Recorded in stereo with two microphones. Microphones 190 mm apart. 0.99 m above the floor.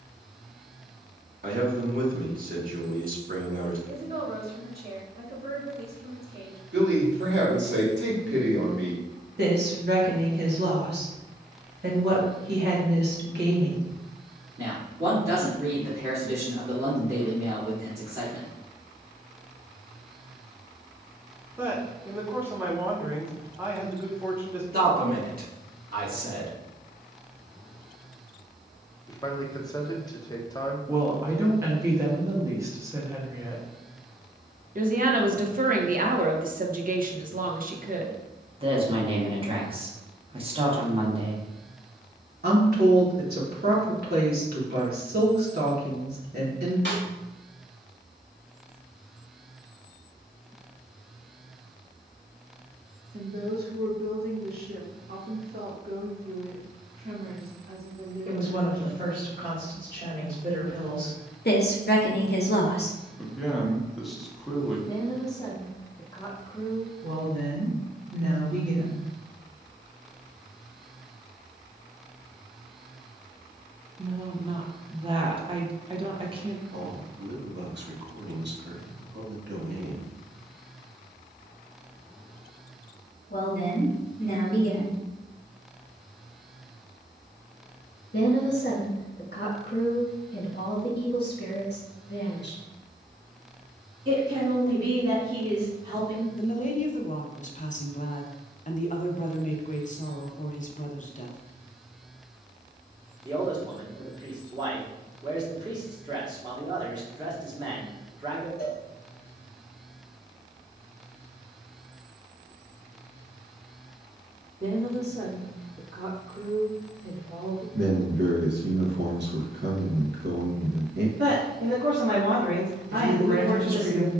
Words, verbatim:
I have them with me, said Julie, springing out of. Isabel rose from her chair, like a bird released from its cage. Billy, for heaven's sake, take pity on me. This, reckoning his loss, and what he had missed gaining. Now, one doesn't read the Paris edition of the London Daily Mail with intense excitement. But, in the course of my wanderings, I had the good fortune to... Stop a minute, I said. You finally consented to take time? Well, I don't envy them in the least, said Henriette. Josiana was deferring the hour of this subjugation as long as she could. There's my name and address. I start on Monday. I'm told it's a proper place to buy silk stockings and in... And those who were building the ship often felt going through it tremors as of a living... It was one of the first of Constance Channing's bitter pills. This, reckoning his loss. Again, this is clearly... Then of a sudden, the cock crew... Well then, now begin. No, not that. I, I don't, I can't... All Littlebugs recordings are public domain. Well then, now begin. Then of a sudden, the cock crew and all the evil spirits vanished. It can only be that he is helping. Then the Lady of the Rock was passing glad, and the other brother made great sorrow for his brother's death. The oldest woman, the priest's wife, wears the priest's dress, while the others, dressed as men, drag her... Then of a sudden, the cock crew and all... Men in various uniforms were coming and going and... But, in the course of my wanderings, I had the good fortune to...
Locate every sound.
1.4 s a man speaking: 50° right (ahead or behind), 1.1 m
3.9 s a woman speaking: 60° right (ahead or behind), 1.9 m
6.7 s a man speaking: 75° right (ahead or behind), 1.4 m
9.4 s a woman speaking: 60° right (ahead or behind), 1.1 m
14.6 s a man speaking: 60° right (ahead or behind), 1.8 m
21.6 s a man speaking: 10° right (ahead or behind), 0.8 m
24.7 s a man speaking: 50° right (ahead or behind), 1.2 m
29.1 s a man speaking: 20° left (ahead or behind), 0.6 m
30.9 s a woman speaking: 15° right (ahead or behind), 0.7 m
34.8 s a woman speaking: 50° right (ahead or behind), 0.6 m
38.6 s a woman speaking: 30° right (ahead or behind), 0.8 m
42.4 s a woman speaking: 55° right (ahead or behind), 0.9 m
46.9 s a snare drum: 70° right (ahead or behind), 1.3 m
53.1 s a woman speaking: 55° right (ahead or behind), 0.9 m
58.2 s a woman speaking: 50° right (ahead or behind), 1.6 m
61.5 s a woman speaking: 60° left (ahead or behind), 0.7 m
63.2 s a man speaking: centre (ahead or behind), 0.7 m
64.9 s a woman speaking: 20° left (ahead or behind), 0.7 m
67.0 s a woman speaking: 60° right (ahead or behind), 1.5 m
74.0 s a woman speaking: 30° right (ahead or behind), 0.6 m
76.7 s a man speaking: 65° right (ahead or behind), 1.3 m
83.3 s a woman speaking: 55° left (ahead or behind), 1.1 m
88.1 s a woman speaking: 65° left (ahead or behind), 1.1 m
94.0 s a woman speaking: 35° right (ahead or behind), 1.7 m
96.4 s a woman speaking: 40° left (ahead or behind), 0.6 m
103.2 s a man speaking: 20° right (ahead or behind), 1.0 m
108.6 s a cowbell: 50° left (ahead or behind), 0.5 m
114.6 s a woman speaking: 65° right (ahead or behind), 1.8 m
117.7 s a man speaking: 65° right (ahead or behind), 0.7 m
121.2 s a man speaking: 70° right (ahead or behind), 0.9 m
122.9 s a man speaking: 55° right (ahead or behind), 1.4 m